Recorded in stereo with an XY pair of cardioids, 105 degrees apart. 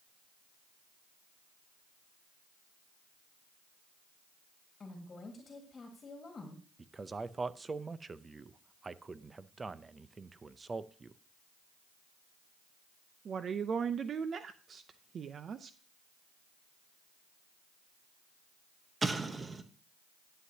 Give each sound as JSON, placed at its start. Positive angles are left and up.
{"t": 4.8, "sound": "a woman speaking", "azimuth_deg": 35, "distance_m": 1.7}
{"t": 6.8, "sound": "a man speaking", "azimuth_deg": -25, "distance_m": 0.5}
{"t": 13.2, "sound": "a woman speaking", "azimuth_deg": -45, "distance_m": 0.5}
{"t": 19.0, "sound": "an explosion", "azimuth_deg": -25, "distance_m": 0.9}